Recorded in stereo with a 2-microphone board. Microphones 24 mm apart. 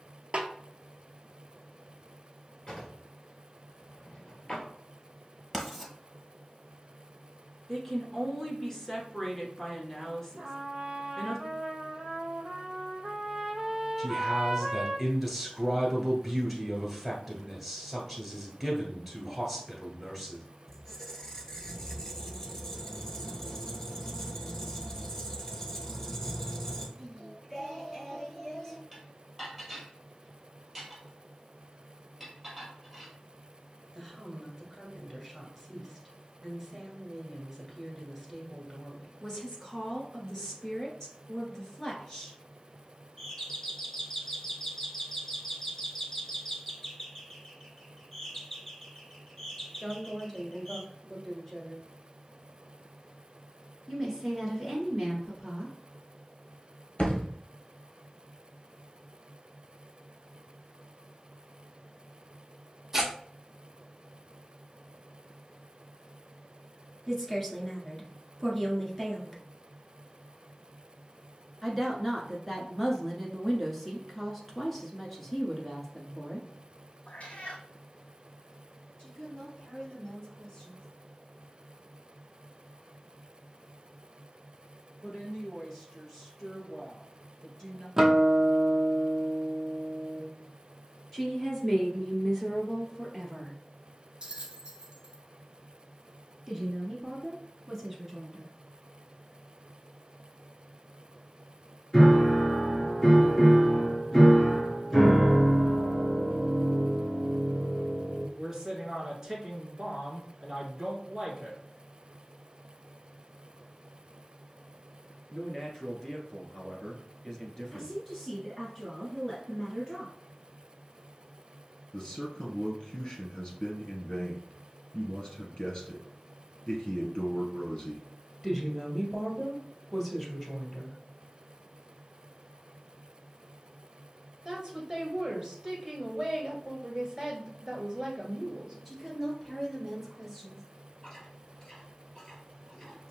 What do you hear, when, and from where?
0.3 s a snare drum: 50° right (ahead or behind), 0.7 m
2.7 s a drawer: 30° left (ahead or behind), 1.5 m
5.5 s writing: 5° left (ahead or behind), 1.5 m
7.7 s a woman speaking: 20° left (ahead or behind), 1.3 m
10.4 s a trumpet: 30° right (ahead or behind), 0.5 m
14.0 s a man speaking: centre (ahead or behind), 1.6 m
20.7 s a squeak: 20° left (ahead or behind), 0.8 m
27.0 s singing: 5° left (ahead or behind), 2.0 m
28.9 s dishes clattering: centre (ahead or behind), 1.6 m
33.9 s a woman speaking: 5° left (ahead or behind), 1.6 m
39.2 s a woman speaking: 25° left (ahead or behind), 1.6 m
43.2 s a doorbell: 20° left (ahead or behind), 1.6 m
49.8 s a woman speaking: centre (ahead or behind), 1.5 m
53.9 s a woman speaking: 15° right (ahead or behind), 1.7 m
57.0 s a thud: 50° left (ahead or behind), 1.2 m
62.9 s tearing paper: 15° right (ahead or behind), 0.9 m
67.1 s a woman speaking: 10° left (ahead or behind), 1.4 m
71.6 s a woman speaking: 5° left (ahead or behind), 1.3 m
77.1 s a cat meowing: 55° left (ahead or behind), 0.7 m
79.0 s a woman speaking: 30° left (ahead or behind), 2 m
85.0 s a woman speaking: 20° left (ahead or behind), 2.5 m
88.0 s a guitar: 15° right (ahead or behind), 0.8 m
91.1 s a woman speaking: 10° left (ahead or behind), 2 m
94.2 s a bell: 40° right (ahead or behind), 1.0 m
96.5 s a woman speaking: 10° right (ahead or behind), 1.2 m
101.9 s a piano: 15° left (ahead or behind), 1.9 m
108.4 s a man speaking: 25° right (ahead or behind), 1.6 m
115.3 s a man speaking: 15° left (ahead or behind), 1.4 m
117.7 s a woman speaking: 15° left (ahead or behind), 1.5 m
121.9 s a man speaking: 35° left (ahead or behind), 1.8 m
128.4 s a woman speaking: 5° left (ahead or behind), 1.4 m
134.4 s a woman speaking: 25° right (ahead or behind), 1.5 m
138.8 s a woman speaking: centre (ahead or behind), 2 m
141.0 s chewing: 25° left (ahead or behind), 2 m